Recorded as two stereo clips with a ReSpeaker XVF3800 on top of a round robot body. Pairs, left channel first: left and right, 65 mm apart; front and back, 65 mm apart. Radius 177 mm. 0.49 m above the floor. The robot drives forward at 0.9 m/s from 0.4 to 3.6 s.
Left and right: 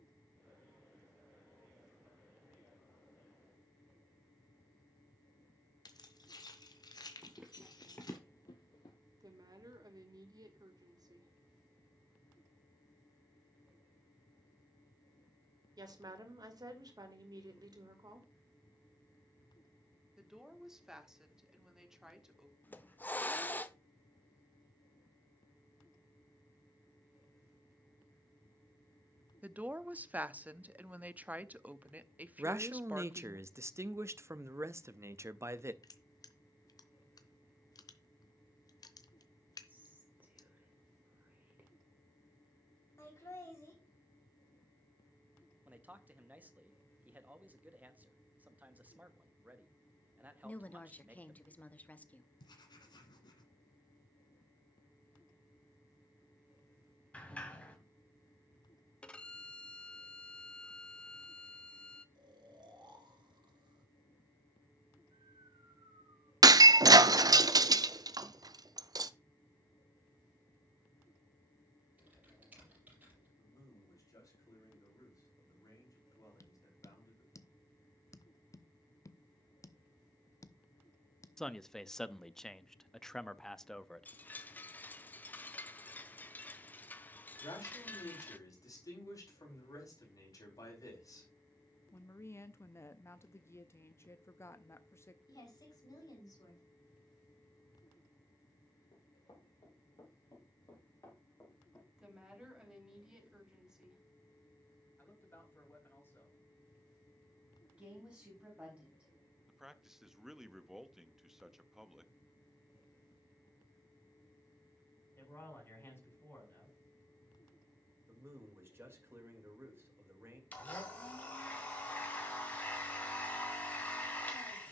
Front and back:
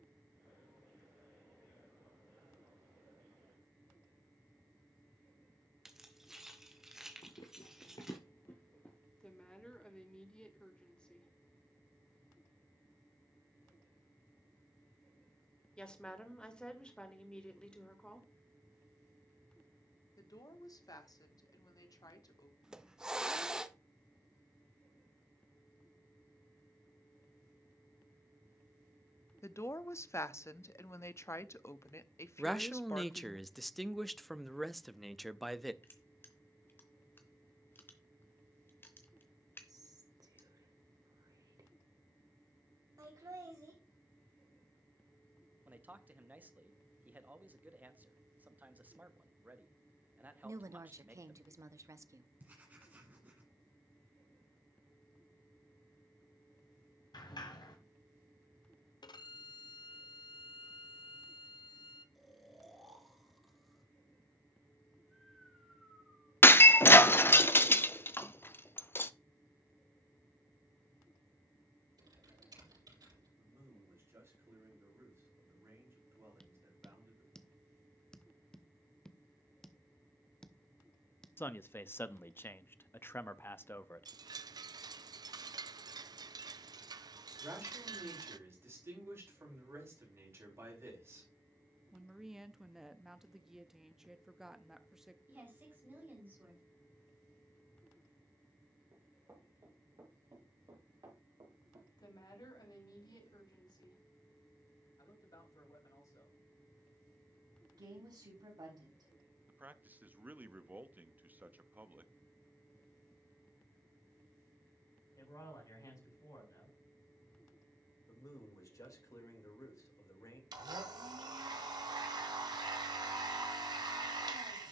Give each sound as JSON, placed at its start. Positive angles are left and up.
{"t": 5.8, "sound": "keys jangling", "azimuth_deg": 95, "distance_m": 1.5}
{"t": 7.2, "sound": "running footsteps", "azimuth_deg": -30, "distance_m": 0.6}
{"t": 9.2, "sound": "a woman speaking", "azimuth_deg": -75, "distance_m": 2.5}
{"t": 15.8, "sound": "a woman speaking", "azimuth_deg": -75, "distance_m": 2.5}
{"t": 20.2, "sound": "a woman speaking", "azimuth_deg": -5, "distance_m": 2.0}
{"t": 22.6, "sound": "a hiss", "azimuth_deg": 110, "distance_m": 1.0}
{"t": 29.4, "sound": "a woman speaking", "azimuth_deg": -30, "distance_m": 0.9}
{"t": 32.4, "sound": "a man speaking", "azimuth_deg": -85, "distance_m": 0.8}
{"t": 35.8, "sound": "crushing", "azimuth_deg": 60, "distance_m": 0.7}
{"t": 39.7, "sound": "whispering", "azimuth_deg": -150, "distance_m": 2.5}
{"t": 43.0, "sound": "laughter", "azimuth_deg": 140, "distance_m": 5.0}
{"t": 45.6, "sound": "a man speaking", "azimuth_deg": -130, "distance_m": 1.4}
{"t": 50.4, "sound": "a woman speaking", "azimuth_deg": 155, "distance_m": 0.9}
{"t": 52.4, "sound": "writing", "azimuth_deg": 110, "distance_m": 1.7}
{"t": 57.1, "sound": "a sliding door", "azimuth_deg": 20, "distance_m": 2.0}
{"t": 59.0, "sound": "a violin", "azimuth_deg": 15, "distance_m": 0.5}
{"t": 62.1, "sound": "snoring", "azimuth_deg": -90, "distance_m": 2.5}
{"t": 66.4, "sound": "breaking glass", "azimuth_deg": -60, "distance_m": 0.6}
{"t": 72.0, "sound": "typing on a keyboard", "azimuth_deg": -155, "distance_m": 5.0}
{"t": 73.4, "sound": "a man speaking", "azimuth_deg": 125, "distance_m": 4.0}
{"t": 76.4, "sound": "tapping", "azimuth_deg": 75, "distance_m": 0.9}
{"t": 81.4, "sound": "a man speaking", "azimuth_deg": 15, "distance_m": 0.9}
{"t": 84.0, "sound": "a chime", "azimuth_deg": 155, "distance_m": 0.5}
{"t": 87.4, "sound": "a man speaking", "azimuth_deg": 130, "distance_m": 4.0}
{"t": 91.9, "sound": "a woman speaking", "azimuth_deg": 100, "distance_m": 0.8}
{"t": 95.3, "sound": "a woman speaking", "azimuth_deg": 120, "distance_m": 4.0}
{"t": 98.9, "sound": "running footsteps", "azimuth_deg": 120, "distance_m": 3.5}
{"t": 102.0, "sound": "a woman speaking", "azimuth_deg": -5, "distance_m": 4.0}
{"t": 105.0, "sound": "a man speaking", "azimuth_deg": 35, "distance_m": 3.5}
{"t": 107.8, "sound": "a woman speaking", "azimuth_deg": -160, "distance_m": 4.5}
{"t": 109.5, "sound": "a man speaking", "azimuth_deg": -160, "distance_m": 0.9}
{"t": 115.2, "sound": "a man speaking", "azimuth_deg": 35, "distance_m": 6.5}
{"t": 118.1, "sound": "a man speaking", "azimuth_deg": -35, "distance_m": 3.0}
{"t": 120.5, "sound": "a blender", "azimuth_deg": 160, "distance_m": 1.7}